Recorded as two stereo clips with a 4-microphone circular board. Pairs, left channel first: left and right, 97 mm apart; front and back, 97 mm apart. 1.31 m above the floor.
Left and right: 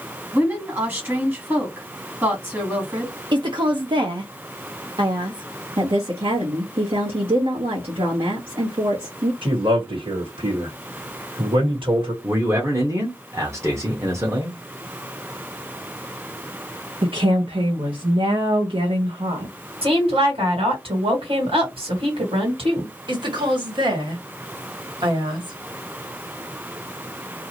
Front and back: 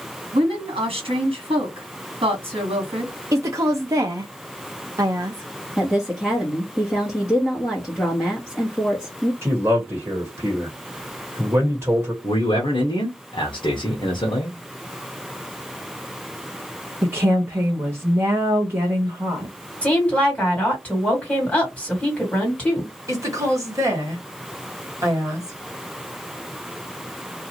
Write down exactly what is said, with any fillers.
Women are strange folk, thought Sir Wilfrid. Is the cause there? I asked. At this academy, he found he did not like to draw maps and forts. She loved to hear of Peter. And when he told her... Were you ever an Indian? Asked Stacy innocently. The campaign was now getting hot. Seemed like I'd ought to woke him up so he could run too. Is the cause there? I asked.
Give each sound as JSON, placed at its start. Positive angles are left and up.
{"t": 0.3, "sound": "a woman speaking", "azimuth_deg": -160, "distance_m": 1.4}
{"t": 3.3, "sound": "a woman speaking", "azimuth_deg": -125, "distance_m": 0.5}
{"t": 5.8, "sound": "a woman speaking", "azimuth_deg": -85, "distance_m": 1.2}
{"t": 9.4, "sound": "a man speaking", "azimuth_deg": -115, "distance_m": 1.4}
{"t": 12.2, "sound": "a man speaking", "azimuth_deg": -35, "distance_m": 0.8}
{"t": 17.0, "sound": "a woman speaking", "azimuth_deg": -115, "distance_m": 0.9}
{"t": 19.8, "sound": "a woman speaking", "azimuth_deg": -75, "distance_m": 1.8}
{"t": 23.1, "sound": "a woman speaking", "azimuth_deg": -125, "distance_m": 1.4}